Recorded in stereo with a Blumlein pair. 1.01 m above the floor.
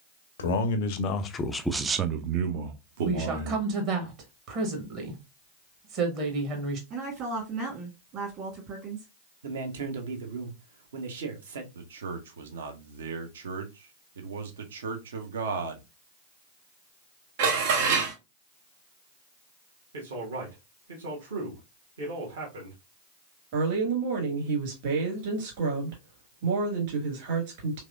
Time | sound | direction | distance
0.4 | a man speaking | 60° left | 0.8 m
3.0 | a woman speaking | 40° right | 1.2 m
6.9 | a woman speaking | 40° right | 1.5 m
9.4 | a man speaking | 60° right | 1.1 m
11.8 | a man speaking | 65° right | 0.9 m
17.4 | dishes clattering | 50° right | 2 m
19.9 | a man speaking | 65° right | 1.4 m
23.5 | a woman speaking | 50° right | 2 m